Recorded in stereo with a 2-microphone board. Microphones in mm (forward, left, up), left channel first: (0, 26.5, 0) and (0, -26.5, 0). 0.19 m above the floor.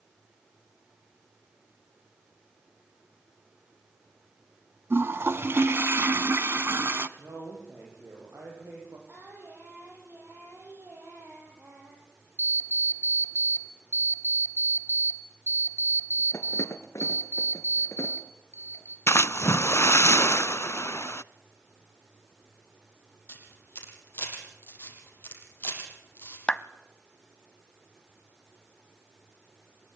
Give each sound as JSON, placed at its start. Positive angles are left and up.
{"t": 4.9, "sound": "a toilet flushing", "side_deg": -45, "distance_m": 0.9}
{"t": 7.2, "sound": "a woman speaking", "side_deg": -80, "distance_m": 8.0}
{"t": 9.1, "sound": "singing", "side_deg": -45, "distance_m": 6.5}
{"t": 12.4, "sound": "an alarm clock", "side_deg": 65, "distance_m": 1.8}
{"t": 19.1, "sound": "a splash", "side_deg": 60, "distance_m": 0.5}
{"t": 23.3, "sound": "a camera shutter", "side_deg": 40, "distance_m": 5.0}
{"t": 26.5, "sound": "a clap", "side_deg": 20, "distance_m": 0.8}